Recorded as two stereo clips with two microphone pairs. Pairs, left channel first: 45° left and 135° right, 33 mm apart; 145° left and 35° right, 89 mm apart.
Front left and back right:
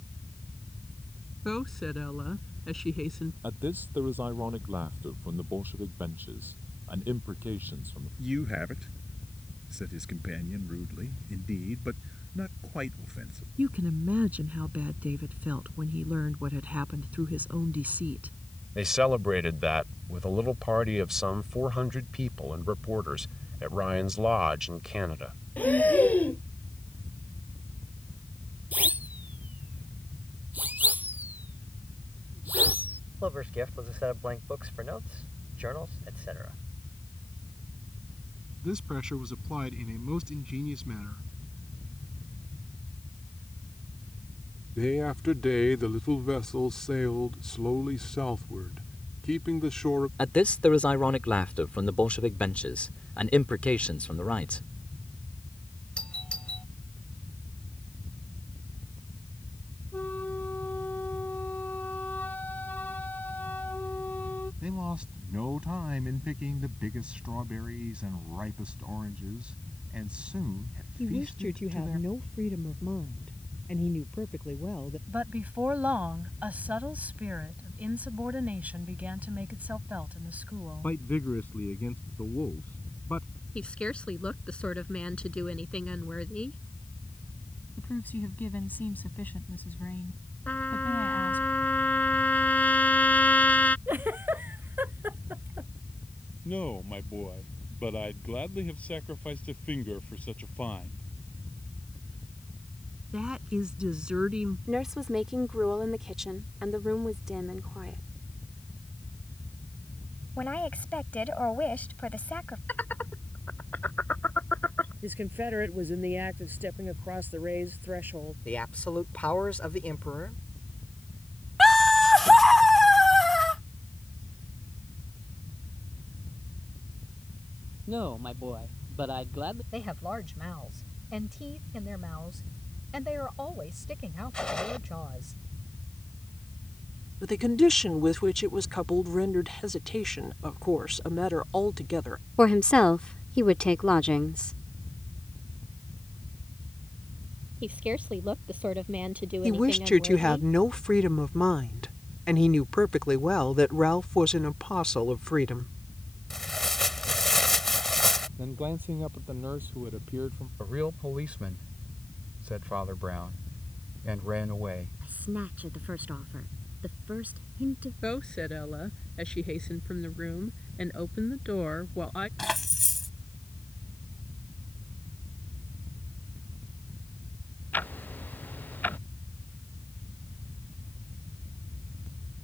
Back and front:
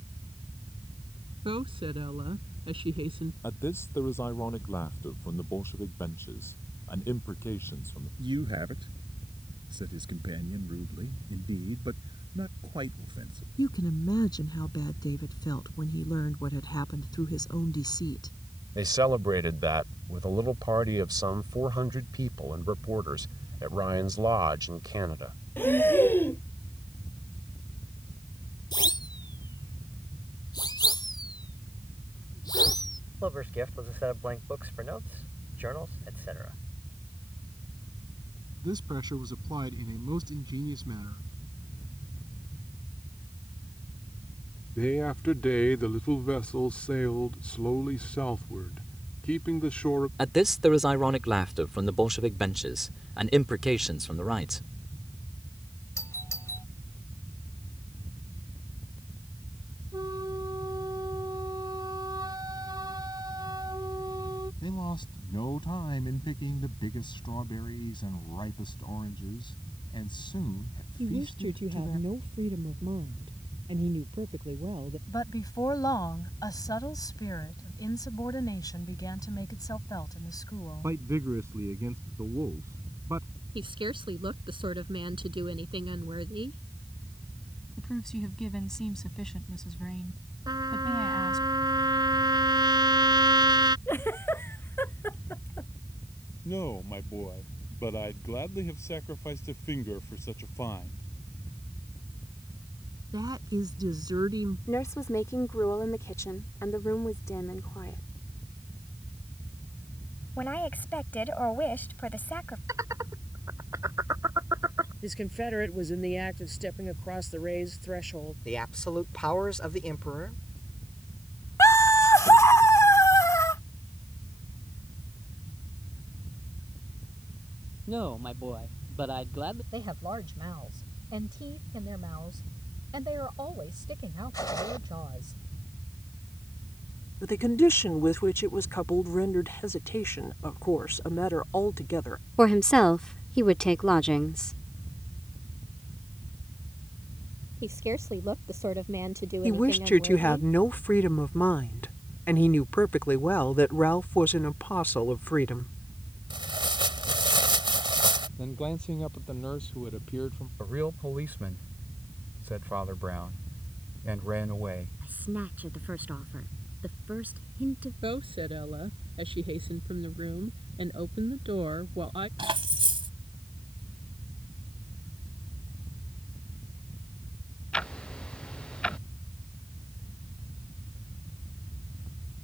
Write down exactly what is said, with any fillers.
"Oh," said Ella, as she hastened. At this there was ironic laughter from the Bolshevik benches, and imprecations from the... "You have it," said his companion rudely, indeed, but not quite offensive. You can imagine how bad David felt when he learned what had happened through his own deceit. They celebrated that with a little party of some four hundred people and reporters at Ryan's Lodge in Canada. Lover's gift was a set of blank books for notes, journals, et cetera. This pressure was applied in a most ingenious manner. Day after day, the little vessel sailed slowly southward, keeping the shore... At this, there was ironic laughter from the Bolshevik benches, and imprecations from the right. They lost no time in picking the biggest strawberries and ripest oranges, and soon had feasted. He wished her to have their... no freedom of mind, and he knew perfectly well that... But before long, a subtle spirit of insubordination began to make itself felt in the school. Fight vigorously against the wolves, but... He scarcely looked the sort of man to do anything unworthy. The proofs you have given seem sufficient, Missus Vrain. But may I ask... No, my boy, but I'd gladly have sacrificed a finger for such a find. That is deserting. Nurse was making gruel in the kitchen, and the room was dim and quiet. When I expected or wished for the sacrifice... His confederate was in the act of stepping across the raised threshold. The absolute powers of the Emperor... No, my boy, but I'd gladly... They have large mouths, and teeth in their mouths, and they are always sticking out from their jaws. But the condition with which it was coupled rendered hesitation, of course, a matter altogether... For himself, he would take lodgings. He scarcely looked the sort of man to do anything unworthy. He wished her to have no freedom of mind, and he knew perfectly well that Ralph was an apostle of freedom. Then glancing up at the nurse who had appeared from... A real policeman, said Father Brown, and ran away. A snatch at the first offer, the first hint of... Oh, said Ella, as she hastened from the room and opened the door while I...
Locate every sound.
1.4 s a woman speaking: 35° right
3.4 s a man speaking: 150° right
8.2 s a man speaking: 65° right
13.6 s a woman speaking: 170° right
18.8 s a man speaking: 65° right
25.6 s breathing: 80° left
28.7 s a siren: 175° right; by 33.0 s 170° right
33.2 s a man speaking: 100° right
38.6 s a man speaking: 70° right
44.8 s a man speaking: 95° left
50.2 s a man speaking: 55° left
56.0 s a doorbell: 95° left
59.9 s a flute: 15° left
64.6 s a man speaking: 170° left
71.0 s a woman speaking: 20° right
75.1 s a woman speaking: 170° right
80.8 s a man speaking: 25° left
83.5 s a woman speaking: 15° right
87.8 s a woman speaking: 65° left
90.5 s a trumpet: 5° left
93.9 s a giggle: 145° right
96.5 s a man speaking: 90° left
103.1 s a woman speaking: 75° right
104.7 s a woman speaking: 160° left
110.4 s a woman speaking: 80° left
112.7 s laughter: 20° left
115.0 s a woman speaking: 120° right
118.5 s a man speaking: 70° left
121.6 s laughter: 125° left
127.9 s a man speaking: 105° right
129.7 s a woman speaking: 55° right
134.3 s a gunshot: 105° left
137.2 s a woman speaking: 120° left
142.4 s a woman speaking: 75° left
147.6 s a woman speaking: 90° right
149.4 s a woman speaking: 95° left
156.3 s tearing paper: 35° right
158.4 s a man speaking: 135° right
160.6 s a man speaking: 100° right
165.0 s a woman speaking: 105° right
168.0 s a woman speaking: 20° right
172.4 s keys jangling: 45° right
177.7 s ticking: 70° left